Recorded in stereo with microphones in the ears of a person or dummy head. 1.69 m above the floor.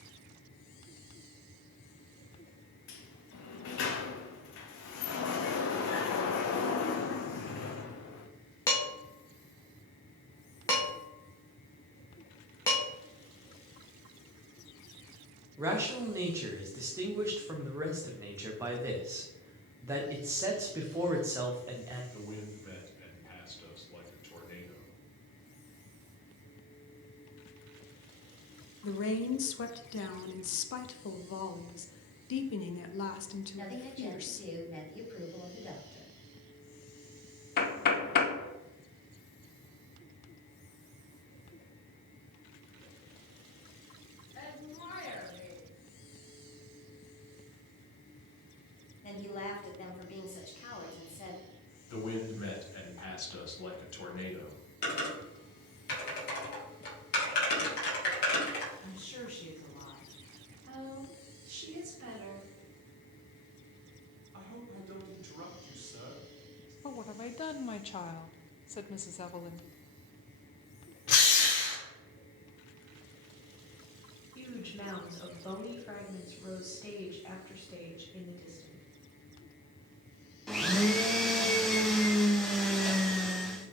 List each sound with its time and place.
2.9 s a sliding door: 55° left (ahead or behind), 0.8 m
8.7 s dishes clattering: 10° left (ahead or behind), 1.4 m
15.6 s a man speaking: 15° right (ahead or behind), 1.2 m
22.1 s a man speaking: 20° left (ahead or behind), 3 m
28.8 s a woman speaking: 75° left (ahead or behind), 0.9 m
33.6 s a woman speaking: 10° left (ahead or behind), 3 m
37.6 s knocking: 55° left (ahead or behind), 0.9 m
44.4 s a woman speaking: 35° left (ahead or behind), 1.6 m
49.0 s a woman speaking: 35° left (ahead or behind), 1.6 m
51.9 s a man speaking: 85° left, 2.5 m
54.8 s typing on a keyboard: 60° left (ahead or behind), 2.5 m
58.8 s a woman speaking: 30° left (ahead or behind), 1.2 m
60.7 s a woman speaking: 85° right, 2 m
64.3 s a man speaking: 55° right (ahead or behind), 1.8 m
66.8 s a woman speaking: 30° left (ahead or behind), 0.6 m
71.1 s a drill: 75° left (ahead or behind), 3 m
74.3 s a woman speaking: 10° left (ahead or behind), 2.5 m
80.5 s a blender: centre (ahead or behind), 0.6 m